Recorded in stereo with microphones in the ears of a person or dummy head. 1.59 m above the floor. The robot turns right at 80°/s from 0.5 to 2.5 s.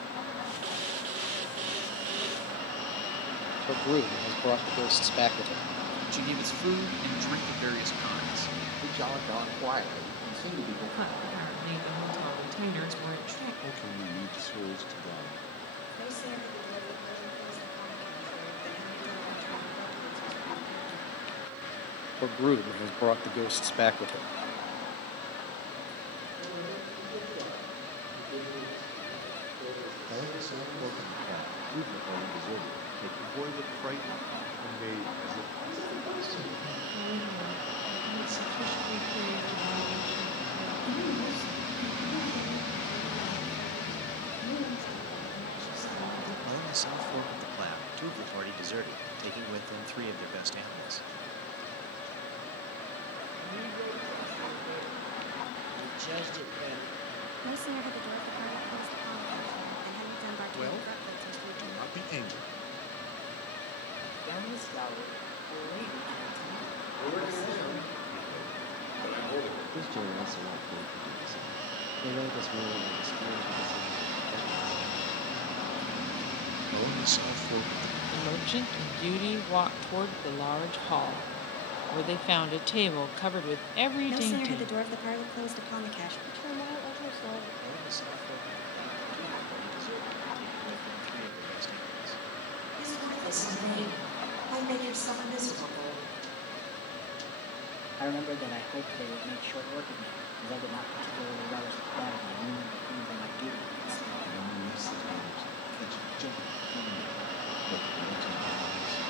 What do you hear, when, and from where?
3.7 s a man speaking: 30° left (ahead or behind), 0.7 m
6.1 s a man speaking: 80° right, 0.6 m
8.8 s a man speaking: 25° right (ahead or behind), 2.5 m
11.0 s a woman speaking: 75° right (ahead or behind), 2.0 m
13.6 s a man speaking: 40° left (ahead or behind), 1.1 m
16.0 s a woman speaking: 45° left (ahead or behind), 6 m
22.2 s a man speaking: 40° left (ahead or behind), 0.5 m
26.4 s a man speaking: 50° right (ahead or behind), 5 m
30.1 s a man speaking: 45° right (ahead or behind), 1.2 m
33.2 s a man speaking: 10° right (ahead or behind), 1.2 m
35.6 s a woman speaking: 30° right (ahead or behind), 8.5 m
36.9 s a woman speaking: 50° right (ahead or behind), 2.5 m
40.8 s a woman speaking: 60° left (ahead or behind), 4 m
46.5 s a man speaking: 85° right, 0.6 m
53.4 s a woman speaking: 50° right (ahead or behind), 1.8 m
55.7 s a man speaking: 45° right (ahead or behind), 2 m
57.4 s a woman speaking: 65° right (ahead or behind), 0.6 m
60.5 s a man speaking: 70° left (ahead or behind), 1.7 m
64.2 s a man speaking: 40° left (ahead or behind), 3.5 m
67.0 s a man speaking: 45° left (ahead or behind), 6.5 m
69.7 s a man speaking: 35° right (ahead or behind), 0.9 m
76.7 s a man speaking: 80° right, 1.0 m
78.1 s a woman speaking: 30° left (ahead or behind), 0.6 m
84.1 s a woman speaking: 50° left (ahead or behind), 2.5 m
86.3 s a woman speaking: 25° left (ahead or behind), 1.1 m
87.6 s a man speaking: 50° right (ahead or behind), 2.5 m
92.8 s a woman speaking: 55° right (ahead or behind), 6.5 m
98.0 s a man speaking: 15° left (ahead or behind), 2 m
104.2 s a man speaking: 50° left (ahead or behind), 3.5 m